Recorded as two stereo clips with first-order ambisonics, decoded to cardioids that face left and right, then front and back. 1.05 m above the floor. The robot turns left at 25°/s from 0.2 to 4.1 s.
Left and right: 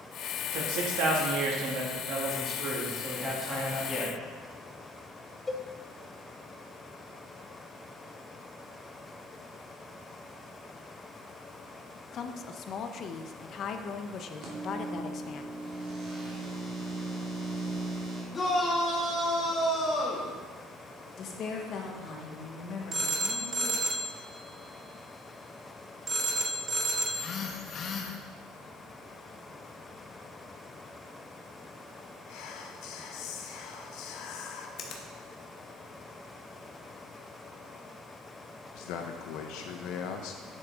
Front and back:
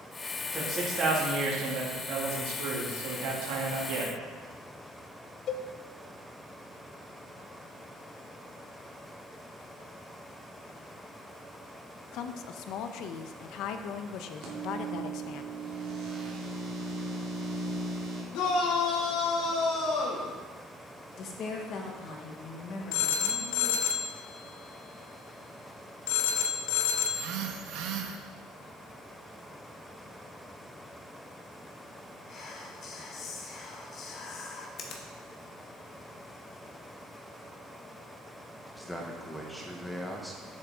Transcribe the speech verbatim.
It took six thousand years to invent bellows and screws, so we have to tie them up yet. Clumps of small trees and high-growing bushes dotted that expanse. Goal! Despair fell upon him and remembered his Is that a glacier, they asked?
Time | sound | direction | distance
0.5 | a man speaking | 95° right | 2.0 m
5.5 | a cowbell | 20° left | 0.5 m
12.1 | a woman speaking | 35° left | 0.6 m
14.4 | a microwave | 145° right | 2.5 m
18.3 | a shout | 20° left | 2 m
21.2 | a woman speaking | 45° left | 1.3 m
22.9 | a phone ringing | 15° right | 0.7 m
27.0 | a phone buzzing | 150° left | 0.9 m
32.3 | whispering | 60° left | 1.1 m
34.8 | a finger snap | 50° left | 1.2 m
38.7 | a man speaking | 85° left | 0.8 m